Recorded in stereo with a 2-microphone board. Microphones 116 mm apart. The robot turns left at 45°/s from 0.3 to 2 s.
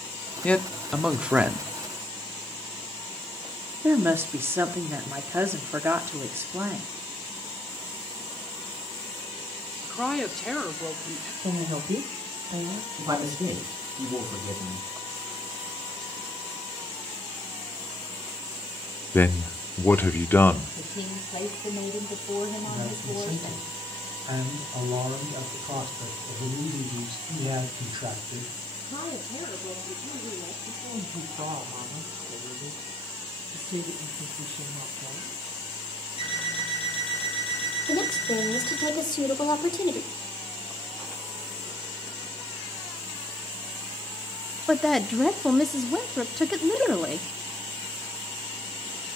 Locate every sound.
0.4 s a man speaking: 25° left, 0.8 m; by 1.7 s 30° right, 0.8 m
3.8 s a woman speaking: 20° right (ahead or behind), 1.2 m
9.8 s a woman speaking: 5° left (ahead or behind), 1.1 m
11.4 s a woman speaking: 65° right (ahead or behind), 1.7 m
13.0 s a man speaking: 35° right (ahead or behind), 4.5 m
19.1 s a man speaking: 20° left (ahead or behind), 0.8 m
20.8 s a woman speaking: 45° left (ahead or behind), 4.5 m
22.6 s a man speaking: 45° right (ahead or behind), 4.5 m
28.8 s a woman speaking: 55° left (ahead or behind), 4.5 m
30.7 s a woman speaking: 60° right (ahead or behind), 4 m
36.2 s an alarm clock: 50° right (ahead or behind), 8.5 m
37.9 s a woman speaking: 40° left (ahead or behind), 1.7 m
44.7 s a woman speaking: centre (ahead or behind), 0.8 m